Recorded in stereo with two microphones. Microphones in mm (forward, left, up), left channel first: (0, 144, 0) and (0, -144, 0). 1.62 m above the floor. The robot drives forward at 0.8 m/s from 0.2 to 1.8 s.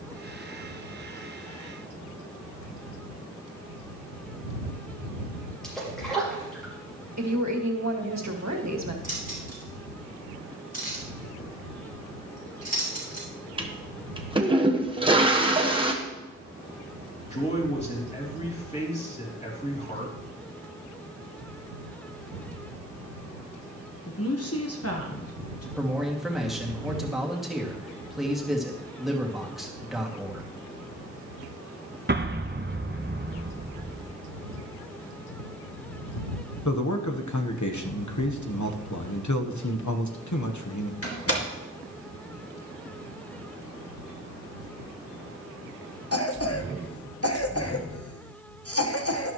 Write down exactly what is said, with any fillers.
If you were eating one of Mister Grundy's, joy was in every face and every heart. The Blue Sea is found. For more information or to volunteer, please visit LibriVox dot org. So the work of the congregation increased and multiplied until it seemed almost too much for me.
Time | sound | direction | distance
5.6 | a splash | centre (ahead or behind) | 5 m
7.2 | a woman speaking | 70° right (ahead or behind) | 2.0 m
9.0 | keys jangling | 30° left (ahead or behind) | 6 m
13.6 | a toilet flushing | 15° right (ahead or behind) | 1.2 m
17.3 | a man speaking | 25° left (ahead or behind) | 3 m
24.1 | a woman speaking | 55° left (ahead or behind) | 1.2 m
25.8 | a man speaking | centre (ahead or behind) | 2 m
32.1 | an explosion | 35° right (ahead or behind) | 0.9 m
36.6 | a man speaking | 80° left | 1.1 m
41.0 | a door slam | 50° left (ahead or behind) | 2 m
46.1 | a cough | 55° left (ahead or behind) | 1.4 m